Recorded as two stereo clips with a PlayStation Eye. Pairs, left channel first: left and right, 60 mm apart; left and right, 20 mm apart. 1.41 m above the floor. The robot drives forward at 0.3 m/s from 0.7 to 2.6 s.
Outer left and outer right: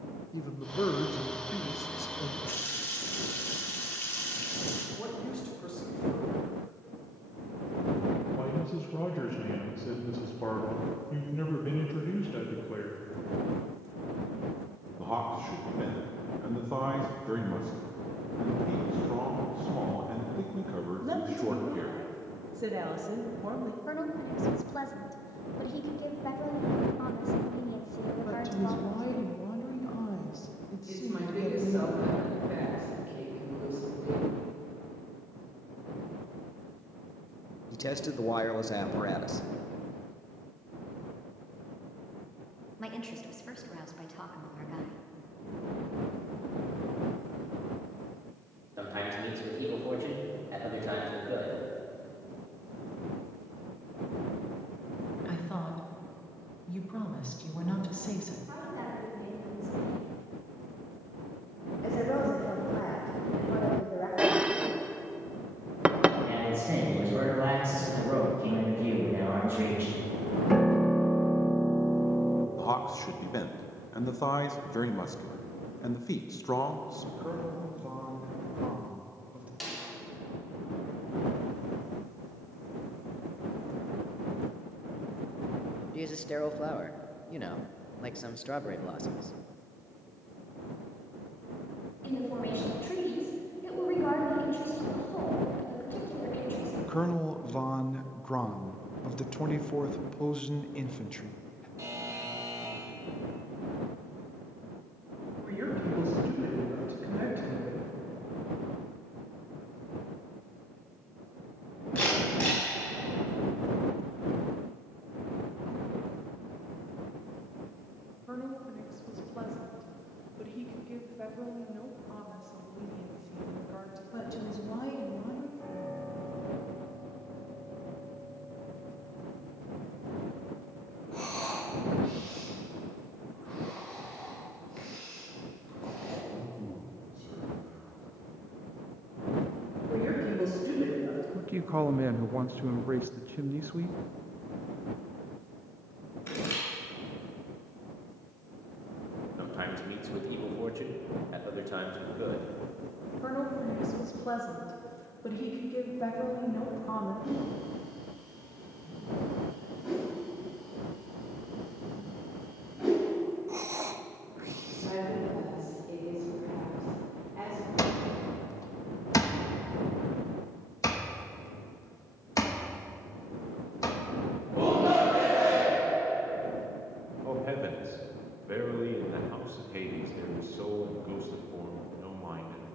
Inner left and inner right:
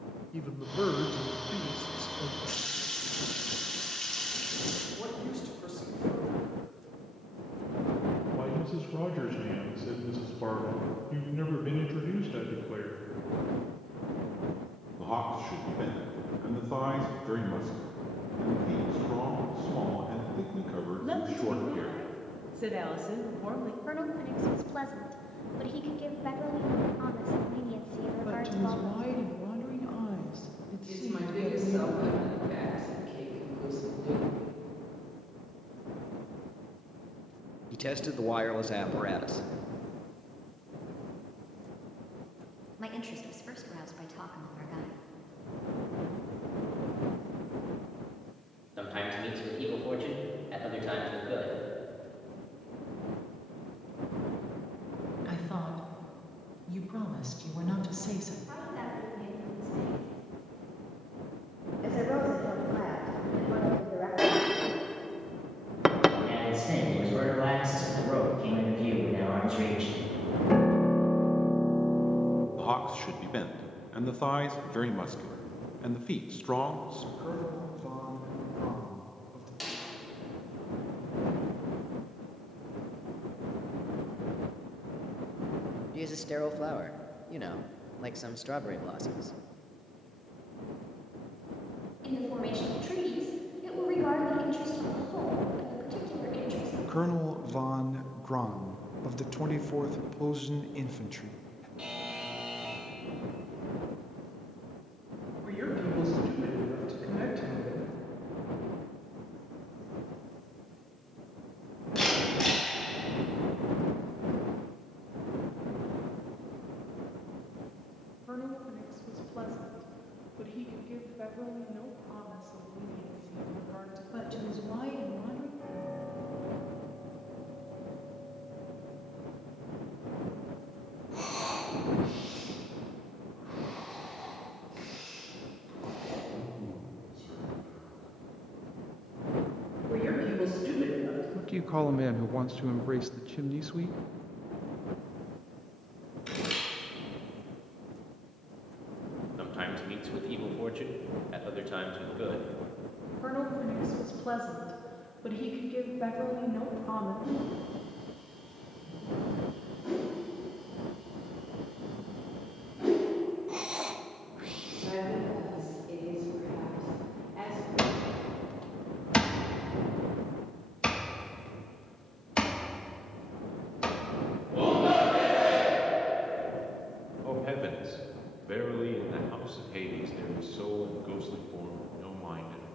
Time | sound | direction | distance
0.3 | a man speaking | 75° left (ahead or behind) | 0.9 m
2.5 | a running tap | 35° left (ahead or behind) | 2.0 m
5.0 | a woman speaking | 15° left (ahead or behind) | 3 m
8.3 | a man speaking | 40° left (ahead or behind) | 1.3 m
15.0 | a man speaking | 25° right (ahead or behind) | 1.3 m
21.0 | a woman speaking | 75° right (ahead or behind) | 1.6 m
23.9 | a woman speaking | 75° left (ahead or behind) | 1.1 m
28.2 | a woman speaking | 70° left (ahead or behind) | 1.4 m
30.9 | a woman speaking | 30° right (ahead or behind) | 5 m
37.7 | a man speaking | 70° left (ahead or behind) | 0.7 m
42.8 | a woman speaking | 10° left (ahead or behind) | 1.7 m
48.8 | a man speaking | 60° right (ahead or behind) | 3.5 m
55.2 | a woman speaking | 20° left (ahead or behind) | 1.8 m
58.5 | a woman speaking | 60° right (ahead or behind) | 4.5 m
61.8 | a woman speaking | 55° left (ahead or behind) | 1.5 m
64.2 | dishes clattering | 20° right (ahead or behind) | 0.6 m
66.2 | a man speaking | 35° right (ahead or behind) | 3 m
70.5 | a piano | centre (ahead or behind) | 0.6 m
72.6 | a man speaking | 65° left (ahead or behind) | 0.9 m
77.2 | a man speaking | 25° right (ahead or behind) | 2.5 m
79.6 | a snare drum | centre (ahead or behind) | 4 m
85.9 | a man speaking | 15° left (ahead or behind) | 0.6 m
92.0 | a woman speaking | 35° left (ahead or behind) | 4 m
96.9 | a man speaking | 15° left (ahead or behind) | 0.6 m
101.8 | a buzzer | 60° right (ahead or behind) | 1.8 m
105.4 | a woman speaking | 40° right (ahead or behind) | 3 m
112.0 | a camera shutter | 20° left (ahead or behind) | 6 m
118.3 | a woman speaking | 5° right (ahead or behind) | 2.5 m
124.1 | a woman speaking | 70° left (ahead or behind) | 1.8 m
125.6 | a piano | 30° left (ahead or behind) | 5.5 m
131.1 | breathing | 15° left (ahead or behind) | 4.5 m
136.3 | a man speaking | 25° right (ahead or behind) | 6.5 m
139.9 | a woman speaking | 85° right | 3.5 m
141.3 | a man speaking | 35° right (ahead or behind) | 0.5 m
146.3 | crushing | 40° left (ahead or behind) | 4.5 m
149.4 | a man speaking | 65° right (ahead or behind) | 1.4 m
153.2 | a woman speaking | 60° left (ahead or behind) | 1.4 m
157.2 | a whoosh | 5° right (ahead or behind) | 5.5 m
163.5 | breathing | 50° right (ahead or behind) | 0.6 m
164.8 | a woman speaking | 25° right (ahead or behind) | 4 m
167.8 | an alarm clock | 65° left (ahead or behind) | 1.1 m
174.5 | a shout | 45° right (ahead or behind) | 4 m
177.2 | a man speaking | 45° right (ahead or behind) | 1.8 m